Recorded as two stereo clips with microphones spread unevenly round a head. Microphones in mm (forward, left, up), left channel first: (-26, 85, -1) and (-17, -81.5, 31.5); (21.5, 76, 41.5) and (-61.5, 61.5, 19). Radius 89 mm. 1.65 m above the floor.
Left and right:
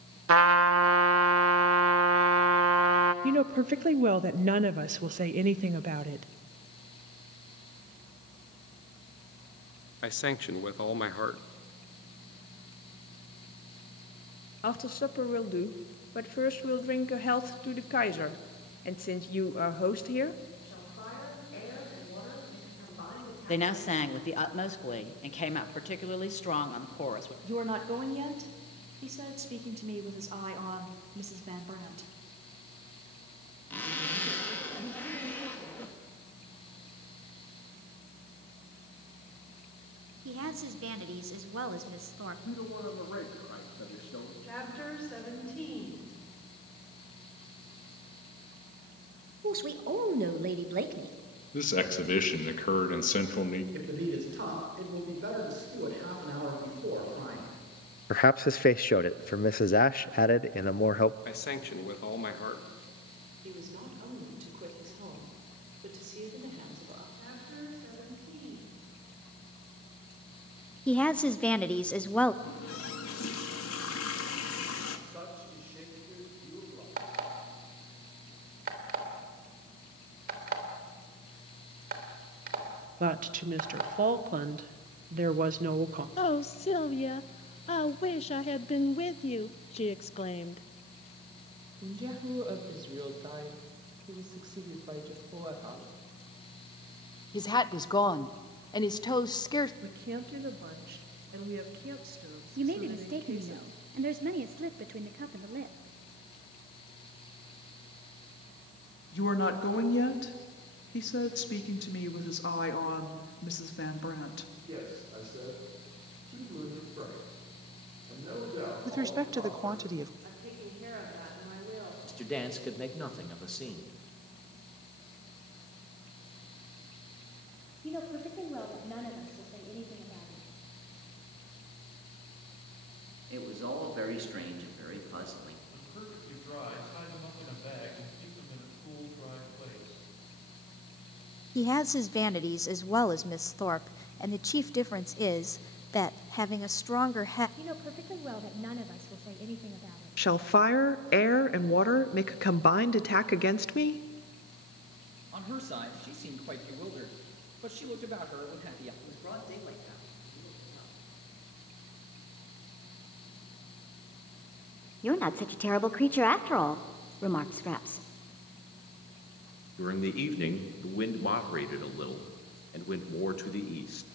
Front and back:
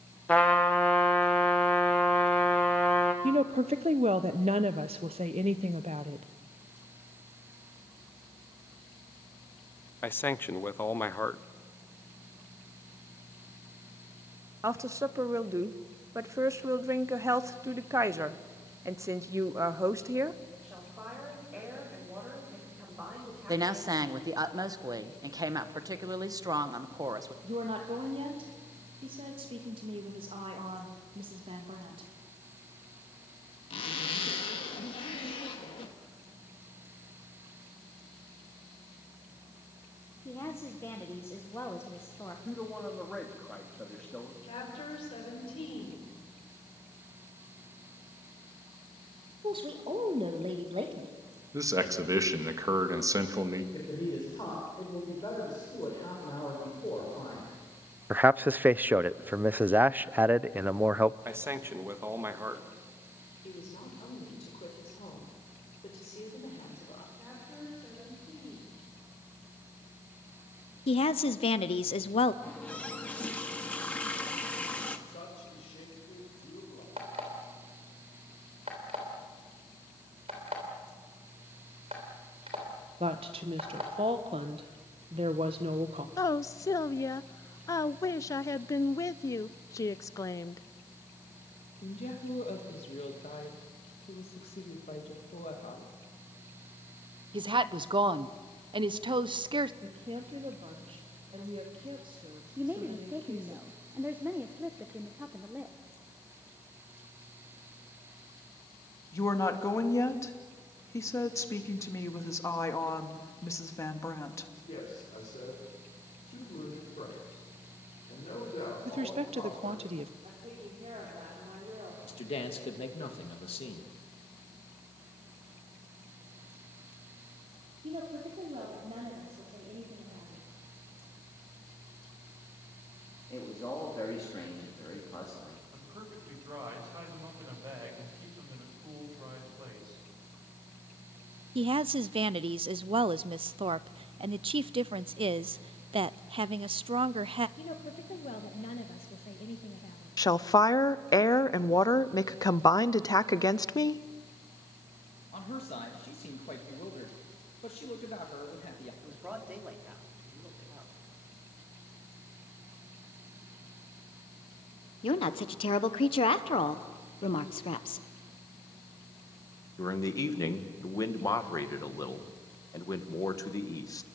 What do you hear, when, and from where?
0.3 s a trumpet: 75° right, 1.0 m
3.2 s a woman speaking: 125° right, 0.8 m
10.0 s a man speaking: 65° left, 0.7 m
14.6 s a woman speaking: 130° left, 1.0 m
20.6 s a woman speaking: 120° left, 7 m
23.5 s a woman speaking: 145° left, 1.5 m
27.4 s a woman speaking: 140° right, 3 m
33.7 s a zipper: 10° left, 2 m
40.2 s a woman speaking: 65° right, 1.7 m
42.5 s a man speaking: 90° left, 2.5 m
44.4 s a woman speaking: 10° left, 6 m
49.4 s a woman speaking: 120° right, 2.0 m
51.5 s a man speaking: 135° left, 2 m
53.7 s a man speaking: 55° right, 5 m
58.1 s a man speaking: 110° left, 0.5 m
61.2 s a man speaking: 125° left, 2.0 m
63.4 s a woman speaking: 35° right, 5 m
67.2 s a woman speaking: 85° right, 5.5 m
70.9 s a woman speaking: 10° left, 0.8 m
72.4 s a running tap: 80° left, 2 m
75.1 s a man speaking: 5° right, 7 m
77.0 s an alarm clock: 115° right, 3 m
83.0 s a woman speaking: 125° right, 1.3 m
86.2 s a woman speaking: 35° left, 0.6 m
91.8 s a woman speaking: 20° right, 2.5 m
97.3 s a woman speaking: 160° left, 1.0 m
99.8 s a woman speaking: 115° right, 2 m
102.6 s a woman speaking: 80° right, 0.8 m
109.1 s a woman speaking: 60° left, 2.5 m
114.7 s a man speaking: 25° right, 5.5 m
118.8 s a woman speaking: 150° right, 0.8 m
120.2 s a woman speaking: 120° right, 4 m
122.0 s a man speaking: 5° left, 2.5 m
127.8 s a woman speaking: straight behind, 3.5 m
133.3 s a man speaking: 60° right, 4 m
135.7 s a man speaking: 150° left, 9 m
141.6 s a woman speaking: 170° left, 0.5 m
147.6 s a woman speaking: 10° right, 1.8 m
150.2 s a woman speaking: 55° left, 0.7 m
155.3 s a man speaking: 30° right, 2.5 m
159.0 s a man speaking: 115° left, 4.5 m
165.0 s a woman speaking: 10° left, 0.9 m
169.8 s a man speaking: 55° left, 1.9 m